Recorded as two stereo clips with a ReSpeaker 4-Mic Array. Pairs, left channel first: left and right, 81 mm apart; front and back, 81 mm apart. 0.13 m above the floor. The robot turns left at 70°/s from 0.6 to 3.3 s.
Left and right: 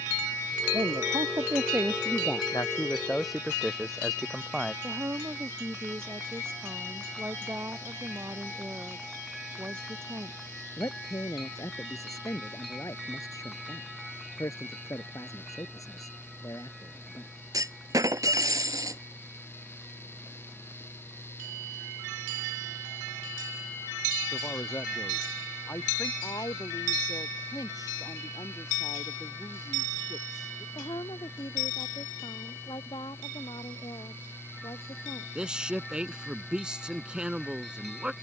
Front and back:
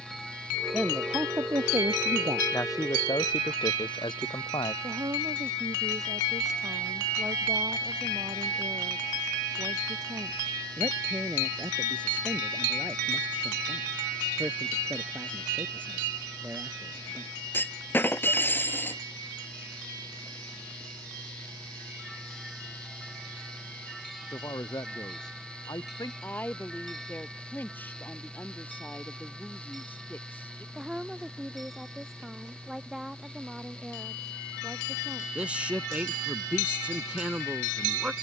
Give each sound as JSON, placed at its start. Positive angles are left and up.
{"t": 0.7, "sound": "a man speaking", "azimuth_deg": -85}
{"t": 2.5, "sound": "a man speaking", "azimuth_deg": 50}
{"t": 4.8, "sound": "a woman speaking", "azimuth_deg": -145}
{"t": 10.8, "sound": "a man speaking", "azimuth_deg": 120}
{"t": 17.5, "sound": "a clunk", "azimuth_deg": -60}
{"t": 24.3, "sound": "a man speaking", "azimuth_deg": 35}
{"t": 26.2, "sound": "a woman speaking", "azimuth_deg": 60}
{"t": 30.8, "sound": "a woman speaking", "azimuth_deg": 95}
{"t": 35.4, "sound": "a man speaking", "azimuth_deg": -145}